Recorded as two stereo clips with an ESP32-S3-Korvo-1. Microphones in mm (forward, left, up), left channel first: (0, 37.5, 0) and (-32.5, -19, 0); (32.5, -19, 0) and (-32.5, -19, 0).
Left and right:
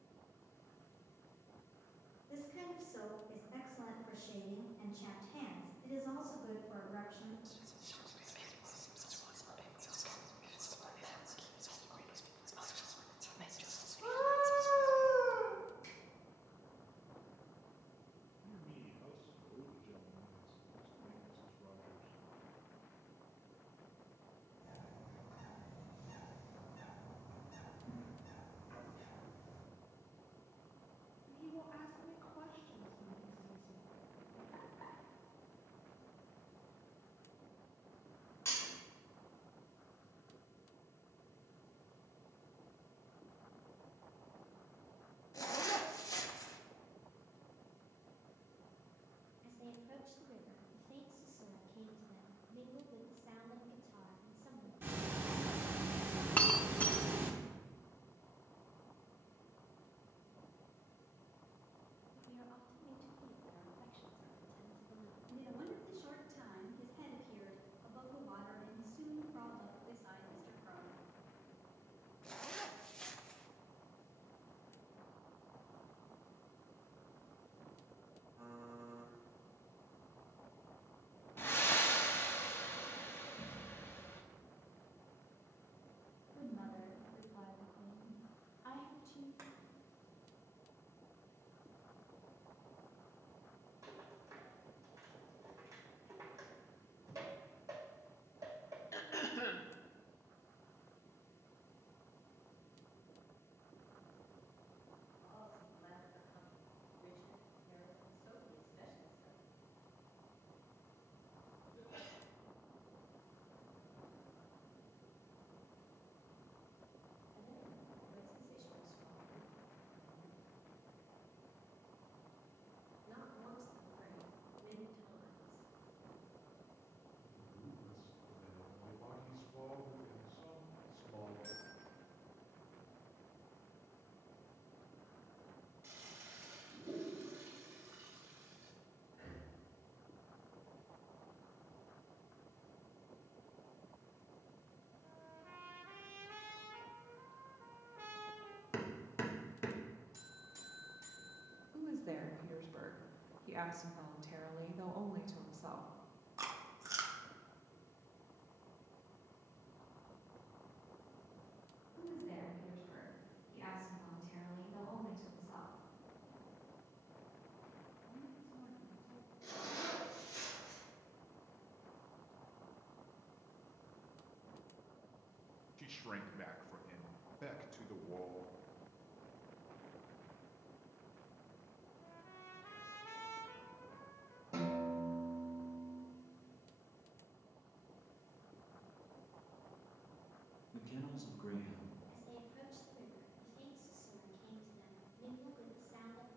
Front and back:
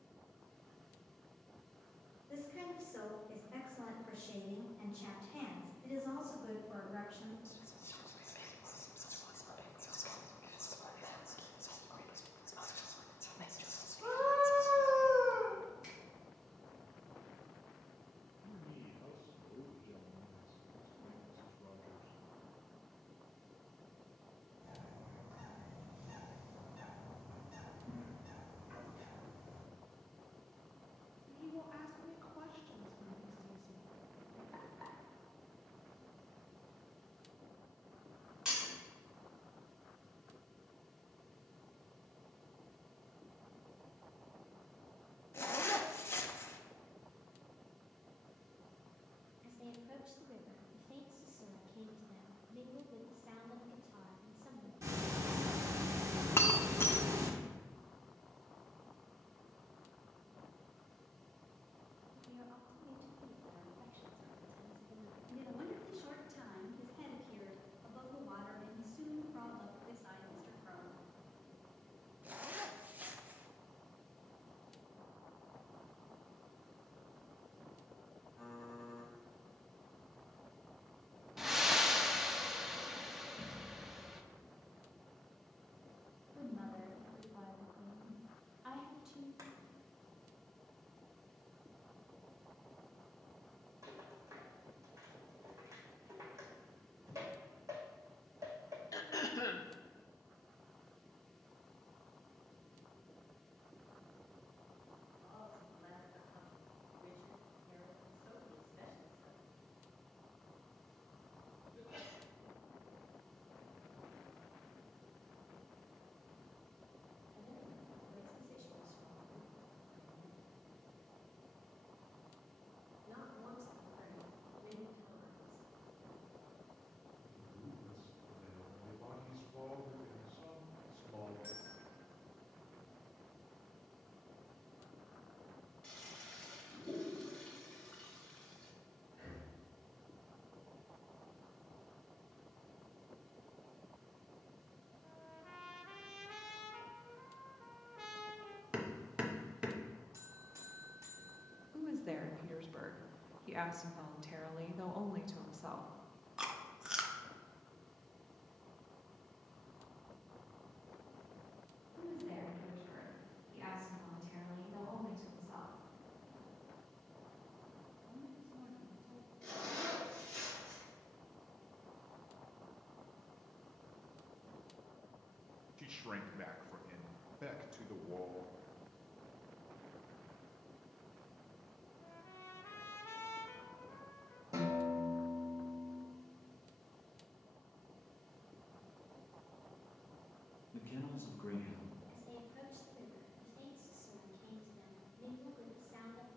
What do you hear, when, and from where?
2.3 s a woman speaking: 65° left, 2.5 m; by 7.3 s 85° left, 5.5 m
7.5 s whispering: 30° right, 0.7 m
14.0 s a scream: 95° left, 1.8 m
15.8 s a finger snap: 100° left, 3 m
18.4 s a man speaking: 25° right, 0.7 m
24.6 s a bird: 100° left, 3.5 m
31.3 s a woman speaking: 90° left, 0.7 m
34.5 s frying: 90° left, 1.6 m
38.5 s breaking glass: 100° left, 3.5 m
45.3 s a zipper: 45° left, 0.6 m
49.4 s a woman speaking: 110° right, 0.6 m
54.8 s ticking: 170° right, 0.8 m
56.3 s breaking glass: 5° left, 0.5 m
62.1 s a woman speaking: 125° left, 1.3 m
65.3 s a woman speaking: 95° right, 1.8 m
72.2 s a zipper: 135° left, 0.5 m
78.4 s typing on a keyboard: 85° right, 2 m
81.4 s breathing: 100° left, 0.6 m
86.3 s a woman speaking: 100° left, 1.5 m
89.4 s chopping: 155° right, 1.3 m
93.8 s a rattle: 145° right, 2 m
98.9 s throat clearing: 25° left, 0.6 m
105.2 s a woman speaking: 60° left, 3.5 m
111.8 s a sneeze: 95° left, 3 m
117.3 s a woman speaking: 75° left, 3.5 m
123.0 s a woman speaking: 145° right, 1.8 m
127.2 s a man speaking: 80° left, 2.5 m
131.4 s a bell: 120° left, 2.0 m
135.8 s a toilet flushing: 75° right, 1.8 m
139.1 s breathing: 90° left, 2.5 m
145.0 s a trumpet: 100° right, 0.7 m
148.7 s hammering: 110° left, 0.8 m
150.1 s a buzzer: 140° right, 2.0 m
151.7 s a woman speaking: 95° right, 0.9 m
156.4 s chewing: 100° right, 0.7 m
162.0 s a woman speaking: 85° left, 3 m
168.1 s a woman speaking: 120° left, 1.3 m
169.4 s a zipper: 75° left, 2.5 m
175.8 s a man speaking: 130° left, 0.7 m
182.0 s a trumpet: 30° left, 0.5 m
184.5 s a guitar: 150° right, 1.3 m
190.7 s a man speaking: 55° left, 0.9 m
192.1 s a woman speaking: 60° left, 3.5 m